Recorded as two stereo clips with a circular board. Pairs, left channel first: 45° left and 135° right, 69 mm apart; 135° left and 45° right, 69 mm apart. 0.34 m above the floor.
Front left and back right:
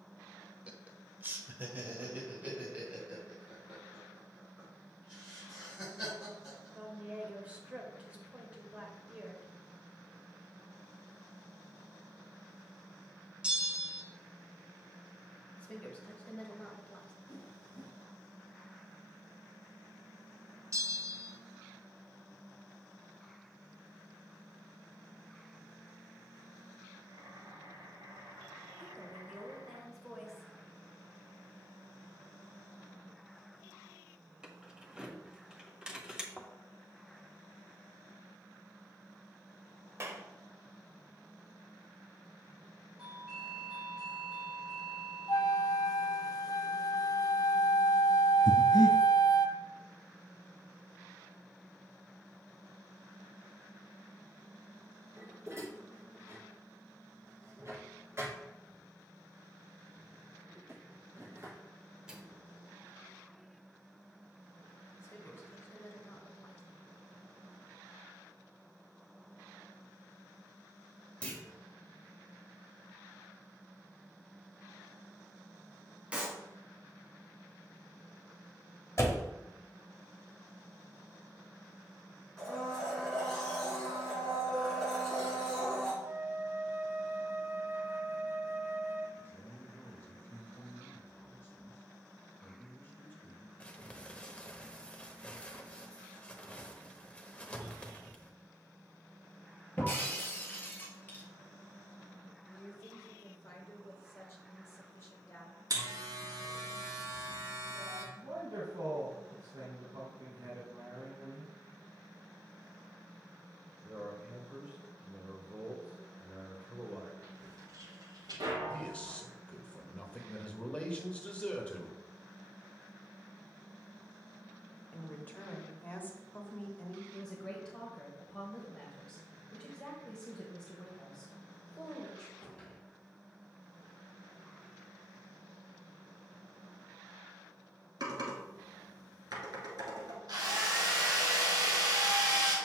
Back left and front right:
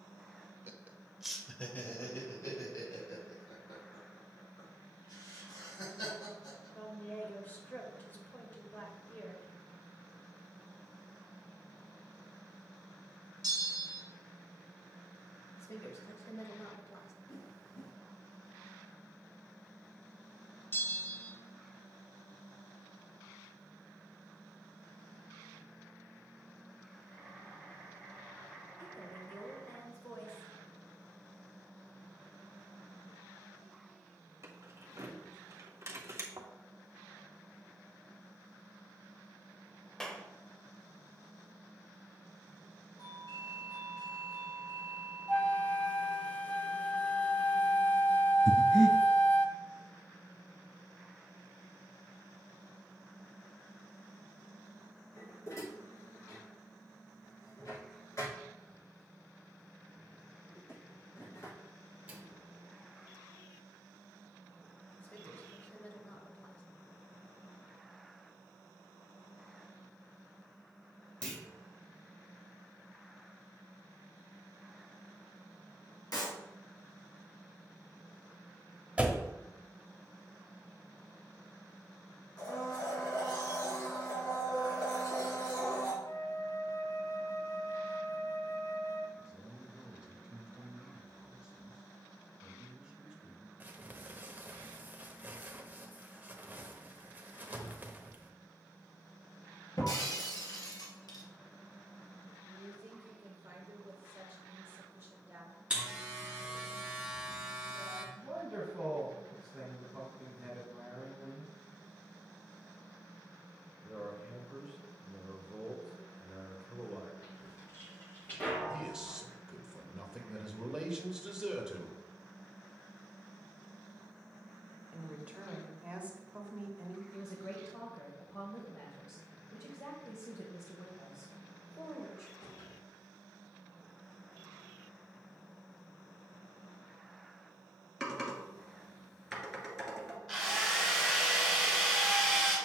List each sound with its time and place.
0.7 s laughter: 80° right, 1.2 m; by 6.7 s 145° left, 6 m
6.8 s a woman speaking: 170° left, 1.3 m
13.4 s a bell: 60° right, 1.2 m
15.6 s a woman speaking: 110° left, 1.4 m
17.3 s a whoosh: 100° left, 2 m
20.7 s a bell: 170° right, 0.5 m
27.0 s boiling: 150° right, 3.5 m
28.8 s a woman speaking: 135° left, 1.6 m
34.4 s keys jangling: 60° right, 1.3 m
36.4 s a thud: 40° right, 1.2 m
40.0 s a clap: 150° right, 0.8 m
43.0 s a doorbell: 150° left, 3 m
45.3 s a flute: 65° left, 0.6 m
48.5 s breathing: 55° left, 0.8 m
55.2 s dishes clattering: 175° left, 3.5 m
62.1 s a microwave: 75° right, 1.3 m
65.0 s a woman speaking: 80° left, 1.9 m
71.2 s a clunk: 85° left, 1.6 m
76.1 s a clap: 150° left, 2 m
79.0 s a door slam: 20° left, 1.0 m
82.4 s a blender: 125° left, 3.5 m
86.0 s a flute: 165° left, 0.8 m
89.2 s a man speaking: 25° left, 1.0 m
93.6 s crumpling: 10° right, 0.9 m
99.8 s breaking glass: 105° left, 1.8 m
102.5 s a woman speaking: 5° left, 1.2 m
105.7 s a buzzer: 120° right, 1.5 m
108.2 s a man speaking: 135° right, 2.5 m
113.8 s a man speaking: 125° right, 1.2 m
117.2 s footsteps: 175° left, 3.5 m; by 119.2 s 140° right, 4 m
118.7 s a man speaking: 15° left, 1.0 m
124.9 s a woman speaking: 10° left, 1.2 m
127.1 s a woman speaking: 115° left, 1.2 m
132.4 s a whoosh: 115° left, 1.7 m
138.0 s typing on a keyboard: 135° right, 2 m
140.3 s a drill: 140° right, 3 m